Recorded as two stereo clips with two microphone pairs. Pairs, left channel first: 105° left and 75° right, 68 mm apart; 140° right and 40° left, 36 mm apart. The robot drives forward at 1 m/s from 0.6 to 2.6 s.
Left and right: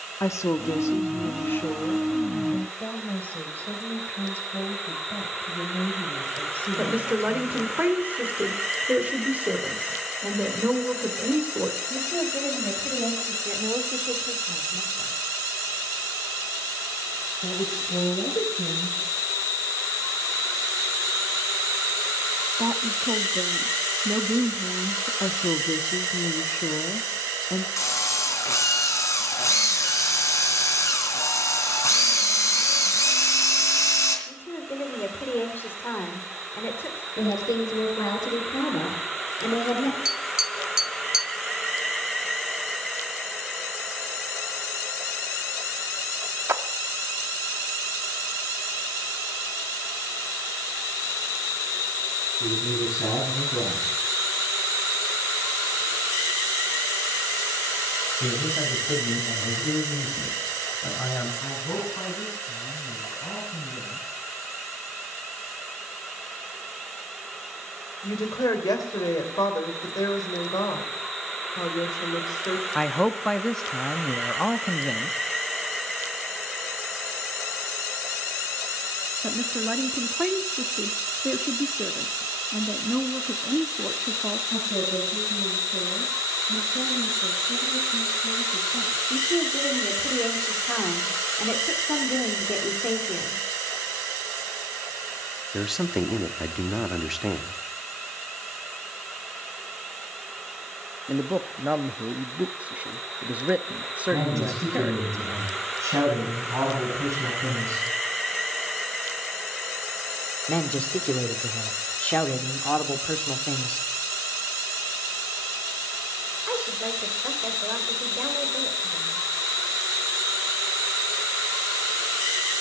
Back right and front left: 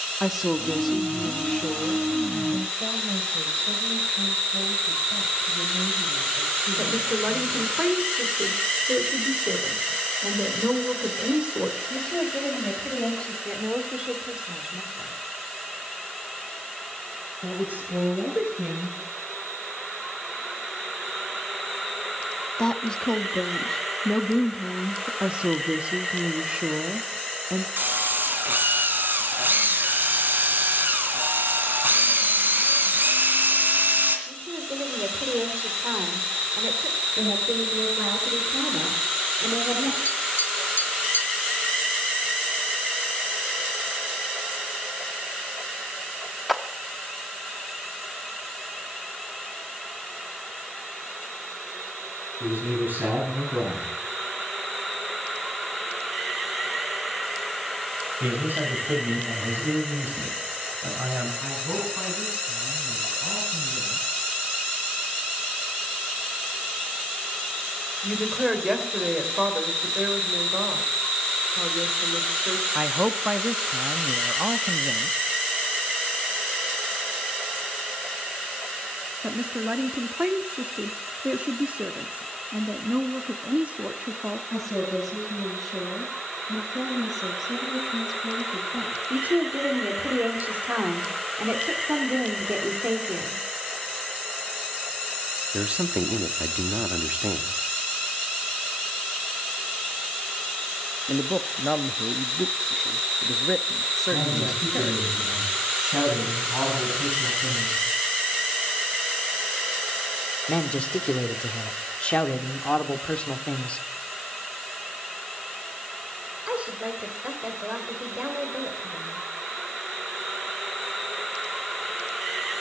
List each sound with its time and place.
0.2 s a woman speaking: 125° left, 0.9 m; by 7.8 s 165° left, 2.5 m
6.8 s a woman speaking: 10° right, 2 m
11.9 s a woman speaking: 160° left, 4 m
13.4 s a woman speaking: 20° right, 1.9 m
17.4 s a woman speaking: 85° left, 9 m
22.6 s a woman speaking: 85° right, 1.0 m
25.2 s a woman speaking: 80° left, 0.9 m
27.8 s a drill: 65° left, 2.5 m
34.3 s a woman speaking: 50° left, 2.5 m
37.2 s a woman speaking: 85° left, 9 m
40.0 s tapping: 155° right, 1.4 m
46.5 s a clap: 45° right, 0.9 m
52.4 s a man speaking: 70° left, 6.5 m
58.2 s a man speaking: 45° left, 4.5 m
61.4 s a man speaking: 125° left, 6.5 m
68.0 s a woman speaking: 115° left, 3 m
72.8 s a man speaking: 30° left, 0.6 m
79.2 s a woman speaking: 5° left, 0.8 m
84.5 s a woman speaking: 130° left, 8.5 m
89.1 s a woman speaking: 30° left, 1.8 m
95.5 s a man speaking: 10° left, 0.8 m
101.1 s a man speaking: 70° right, 0.5 m
104.1 s a man speaking: 40° right, 6 m
110.5 s a man speaking: 170° left, 1.2 m
116.5 s a woman speaking: 10° right, 2 m